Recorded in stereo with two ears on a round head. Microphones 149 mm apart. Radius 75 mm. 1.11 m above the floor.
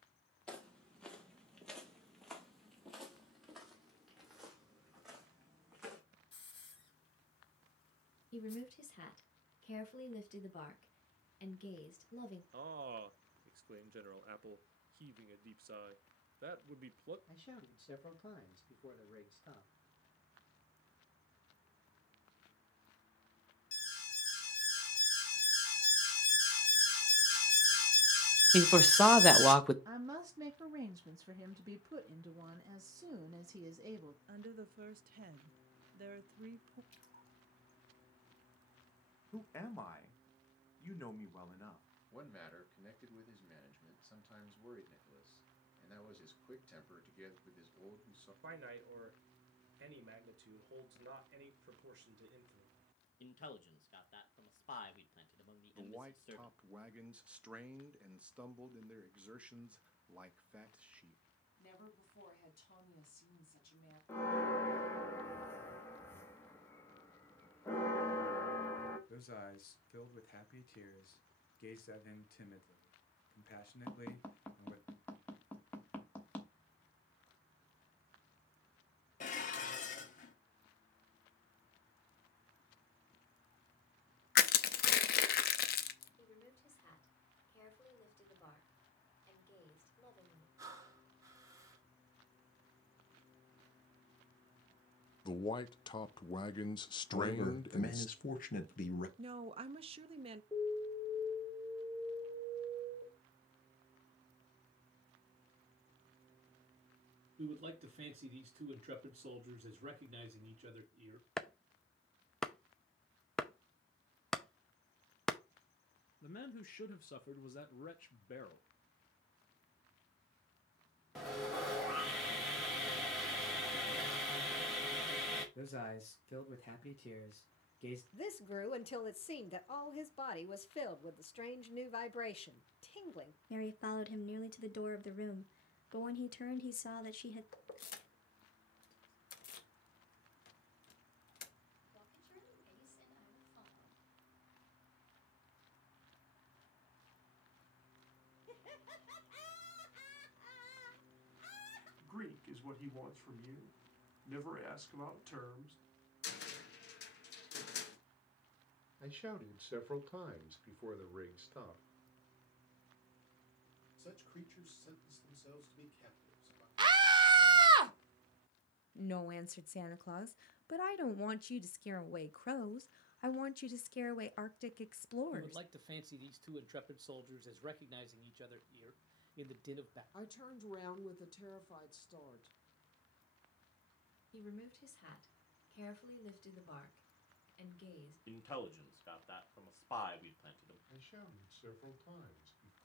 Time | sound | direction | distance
0.5 | footsteps | 5° left (ahead or behind) | 1.3 m
6.3 | a hiss | 35° left (ahead or behind) | 1.9 m
8.3 | a woman speaking | 50° left (ahead or behind) | 1.6 m
12.5 | a man speaking | 55° right (ahead or behind) | 0.5 m
17.3 | a man speaking | 30° left (ahead or behind) | 1.6 m
23.7 | an alarm | 65° left (ahead or behind) | 2.5 m
28.5 | a man speaking | centre (ahead or behind) | 0.8 m
29.9 | a woman speaking | 20° right (ahead or behind) | 0.8 m
34.3 | a woman speaking | 55° right (ahead or behind) | 0.5 m
36.9 | a splash | 50° left (ahead or behind) | 3.5 m
39.3 | a man speaking | 15° left (ahead or behind) | 1.0 m
42.1 | a man speaking | 10° left (ahead or behind) | 1.8 m
48.4 | a man speaking | 65° right (ahead or behind) | 1.1 m
53.2 | a man speaking | 50° left (ahead or behind) | 1.3 m
55.8 | a man speaking | 5° right (ahead or behind) | 0.8 m
61.6 | a woman speaking | 55° left (ahead or behind) | 3 m
64.1 | a bell | 15° left (ahead or behind) | 1.0 m
69.1 | a man speaking | 60° left (ahead or behind) | 1.2 m
73.9 | tapping | 10° left (ahead or behind) | 1.0 m
79.2 | dishes clattering | 45° left (ahead or behind) | 1.2 m
84.3 | crushing | 60° left (ahead or behind) | 0.7 m
86.2 | a woman speaking | 15° left (ahead or behind) | 2.5 m
90.6 | breathing | 20° right (ahead or behind) | 1.5 m
95.2 | a man speaking | 30° left (ahead or behind) | 0.6 m
97.1 | a man speaking | 55° left (ahead or behind) | 1.1 m
99.2 | a woman speaking | 35° right (ahead or behind) | 0.5 m
100.5 | an alarm | 15° left (ahead or behind) | 2.5 m
107.4 | a man speaking | 50° right (ahead or behind) | 2.0 m
111.4 | chopping | 5° left (ahead or behind) | 0.6 m
116.2 | a man speaking | 55° left (ahead or behind) | 0.6 m
121.2 | sawing | centre (ahead or behind) | 2 m
125.5 | a man speaking | 40° left (ahead or behind) | 1.4 m
128.1 | a woman speaking | 35° left (ahead or behind) | 0.7 m
133.5 | a woman speaking | 55° left (ahead or behind) | 0.8 m
137.5 | keys jangling | 55° left (ahead or behind) | 1.0 m
141.9 | a woman speaking | 50° left (ahead or behind) | 3.5 m
148.5 | laughter | 40° left (ahead or behind) | 0.8 m
152.0 | a man speaking | 5° left (ahead or behind) | 2.5 m
156.2 | a cupboard door | 65° left (ahead or behind) | 1.1 m
159.0 | a man speaking | 10° right (ahead or behind) | 1.4 m
164.0 | a man speaking | 40° left (ahead or behind) | 3 m
166.8 | a scream | 25° right (ahead or behind) | 0.8 m
168.9 | a woman speaking | 55° left (ahead or behind) | 0.5 m
175.3 | a man speaking | 25° right (ahead or behind) | 0.6 m
180.1 | a woman speaking | 25° left (ahead or behind) | 1.0 m
184.3 | a woman speaking | 65° left (ahead or behind) | 1.7 m
188.3 | a man speaking | 15° left (ahead or behind) | 1.5 m
190.9 | a man speaking | 45° left (ahead or behind) | 3.5 m